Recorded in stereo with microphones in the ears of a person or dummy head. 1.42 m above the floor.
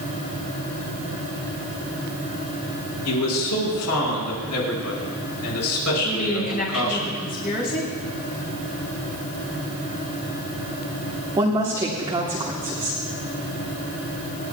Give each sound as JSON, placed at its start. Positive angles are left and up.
{"t": 3.0, "sound": "a man speaking", "side_deg": 85, "distance_m": 5.0}
{"t": 6.0, "sound": "a woman speaking", "side_deg": 40, "distance_m": 3.5}
{"t": 11.4, "sound": "a woman speaking", "side_deg": -20, "distance_m": 1.1}